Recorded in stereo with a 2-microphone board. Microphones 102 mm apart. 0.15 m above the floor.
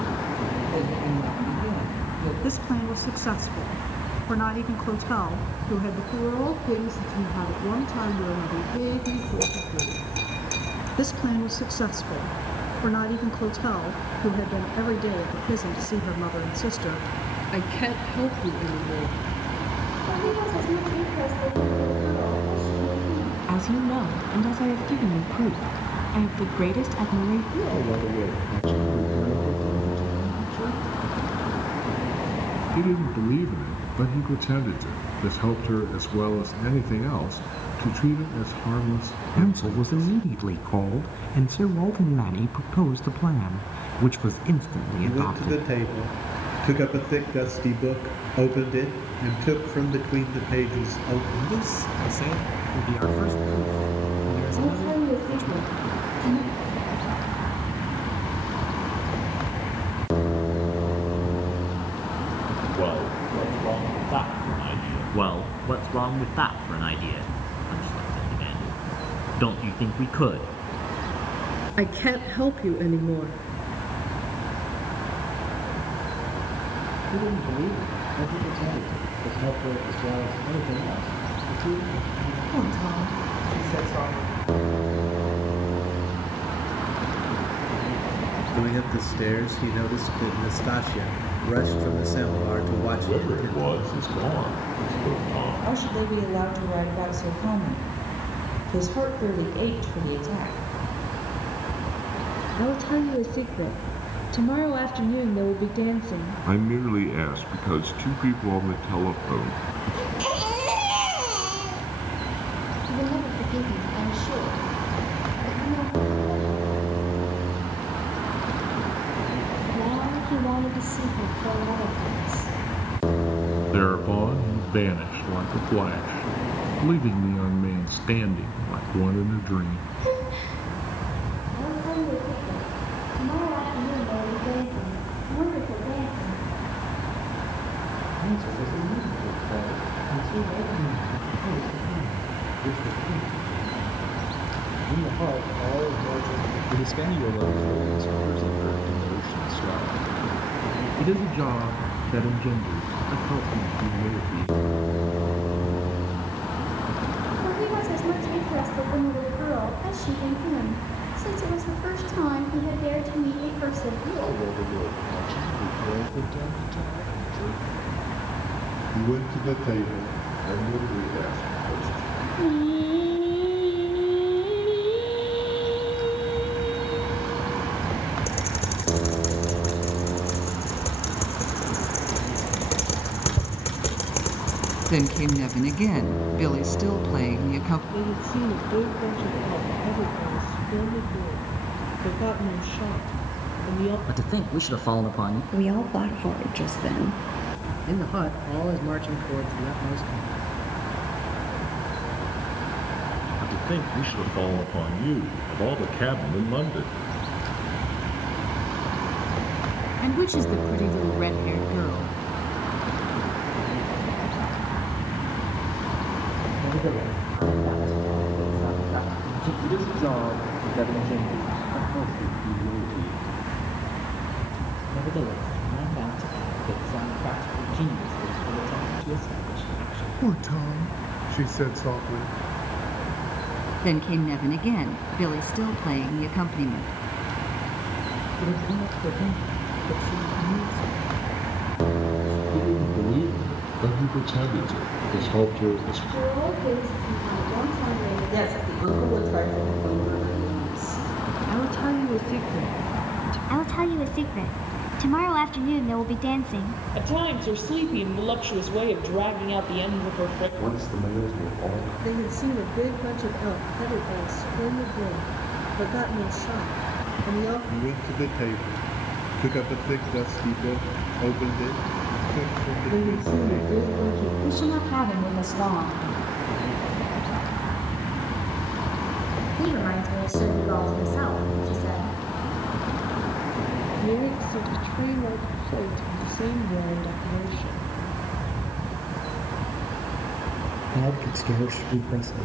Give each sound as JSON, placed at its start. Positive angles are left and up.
{"t": 0.7, "sound": "a woman speaking", "side_deg": -70, "distance_m": 8.0}
{"t": 2.4, "sound": "a woman speaking", "side_deg": 20, "distance_m": 1.4}
{"t": 6.1, "sound": "a woman speaking", "side_deg": 35, "distance_m": 1.3}
{"t": 9.1, "sound": "a clink", "side_deg": -80, "distance_m": 6.0}
{"t": 11.0, "sound": "a woman speaking", "side_deg": 50, "distance_m": 1.5}
{"t": 17.5, "sound": "a woman speaking", "side_deg": 10, "distance_m": 3.0}
{"t": 20.1, "sound": "a woman speaking", "side_deg": -65, "distance_m": 10.0}
{"t": 23.5, "sound": "a woman speaking", "side_deg": -5, "distance_m": 1.3}
{"t": 27.5, "sound": "a man speaking", "side_deg": 10, "distance_m": 2.0}
{"t": 32.8, "sound": "a man speaking", "side_deg": 25, "distance_m": 1.8}
{"t": 39.4, "sound": "a man speaking", "side_deg": 20, "distance_m": 1.2}
{"t": 45.0, "sound": "a man speaking", "side_deg": -30, "distance_m": 3.5}
{"t": 51.3, "sound": "a man speaking", "side_deg": 25, "distance_m": 1.1}
{"t": 54.5, "sound": "a woman speaking", "side_deg": -75, "distance_m": 5.0}
{"t": 62.8, "sound": "a man speaking", "side_deg": 20, "distance_m": 4.0}
{"t": 65.1, "sound": "a man speaking", "side_deg": 20, "distance_m": 1.5}
{"t": 71.8, "sound": "a woman speaking", "side_deg": -25, "distance_m": 1.9}
{"t": 77.1, "sound": "a man speaking", "side_deg": -60, "distance_m": 4.0}
{"t": 82.5, "sound": "a man speaking", "side_deg": -10, "distance_m": 9.5}
{"t": 88.5, "sound": "a man speaking", "side_deg": 30, "distance_m": 2.5}
{"t": 93.0, "sound": "a man speaking", "side_deg": 25, "distance_m": 4.5}
{"t": 95.6, "sound": "a woman speaking", "side_deg": -40, "distance_m": 4.5}
{"t": 102.6, "sound": "a woman speaking", "side_deg": 50, "distance_m": 2.5}
{"t": 106.5, "sound": "a man speaking", "side_deg": -20, "distance_m": 1.0}
{"t": 109.9, "sound": "a baby crying", "side_deg": -10, "distance_m": 3.5}
{"t": 112.9, "sound": "a woman speaking", "side_deg": -5, "distance_m": 6.0}
{"t": 119.7, "sound": "a woman speaking", "side_deg": -65, "distance_m": 5.0}
{"t": 123.7, "sound": "a man speaking", "side_deg": 20, "distance_m": 1.2}
{"t": 130.0, "sound": "a gasp", "side_deg": -80, "distance_m": 5.5}
{"t": 131.6, "sound": "a woman speaking", "side_deg": -10, "distance_m": 8.0}
{"t": 138.2, "sound": "a man speaking", "side_deg": -45, "distance_m": 6.0}
{"t": 144.9, "sound": "a man speaking", "side_deg": -45, "distance_m": 4.5}
{"t": 146.7, "sound": "a man speaking", "side_deg": 50, "distance_m": 2.0}
{"t": 151.0, "sound": "a woman speaking", "side_deg": -20, "distance_m": 1.2}
{"t": 157.4, "sound": "a woman speaking", "side_deg": -30, "distance_m": 7.0}
{"t": 164.0, "sound": "a man speaking", "side_deg": 0, "distance_m": 5.5}
{"t": 168.9, "sound": "a man speaking", "side_deg": 15, "distance_m": 5.0}
{"t": 170.4, "sound": "a man speaking", "side_deg": -30, "distance_m": 9.0}
{"t": 172.4, "sound": "singing", "side_deg": 55, "distance_m": 2.0}
{"t": 178.3, "sound": "typing on a keyboard", "side_deg": 85, "distance_m": 3.5}
{"t": 184.9, "sound": "a woman speaking", "side_deg": 0, "distance_m": 1.0}
{"t": 187.9, "sound": "a woman speaking", "side_deg": 65, "distance_m": 3.0}
{"t": 194.1, "sound": "a man speaking", "side_deg": 35, "distance_m": 1.3}
{"t": 195.5, "sound": "a woman speaking", "side_deg": 10, "distance_m": 2.5}
{"t": 197.9, "sound": "a man speaking", "side_deg": -10, "distance_m": 2.0}
{"t": 203.4, "sound": "a man speaking", "side_deg": 15, "distance_m": 2.0}
{"t": 210.0, "sound": "a woman speaking", "side_deg": 25, "distance_m": 1.1}
{"t": 216.6, "sound": "a man speaking", "side_deg": -60, "distance_m": 8.0}
{"t": 219.6, "sound": "a woman speaking", "side_deg": 15, "distance_m": 6.5}
{"t": 224.9, "sound": "a man speaking", "side_deg": 5, "distance_m": 4.0}
{"t": 230.2, "sound": "a man speaking", "side_deg": 25, "distance_m": 1.7}
{"t": 233.8, "sound": "a woman speaking", "side_deg": 15, "distance_m": 1.1}
{"t": 238.4, "sound": "a man speaking", "side_deg": 20, "distance_m": 4.0}
{"t": 242.5, "sound": "a man speaking", "side_deg": -5, "distance_m": 5.5}
{"t": 246.1, "sound": "a woman speaking", "side_deg": -75, "distance_m": 9.0}
{"t": 248.3, "sound": "a woman speaking", "side_deg": -40, "distance_m": 9.0}
{"t": 251.5, "sound": "a woman speaking", "side_deg": 10, "distance_m": 2.0}
{"t": 253.5, "sound": "a woman speaking", "side_deg": 10, "distance_m": 1.1}
{"t": 256.9, "sound": "a woman speaking", "side_deg": -70, "distance_m": 3.5}
{"t": 260.6, "sound": "a man speaking", "side_deg": -5, "distance_m": 7.0}
{"t": 262.0, "sound": "a woman speaking", "side_deg": -35, "distance_m": 2.5}
{"t": 267.7, "sound": "a man speaking", "side_deg": 30, "distance_m": 2.5}
{"t": 272.9, "sound": "a woman speaking", "side_deg": -45, "distance_m": 3.0}
{"t": 274.4, "sound": "a woman speaking", "side_deg": 20, "distance_m": 5.5}
{"t": 279.6, "sound": "a woman speaking", "side_deg": 30, "distance_m": 8.5}
{"t": 284.0, "sound": "a woman speaking", "side_deg": 60, "distance_m": 2.5}
{"t": 290.9, "sound": "a man speaking", "side_deg": -30, "distance_m": 3.5}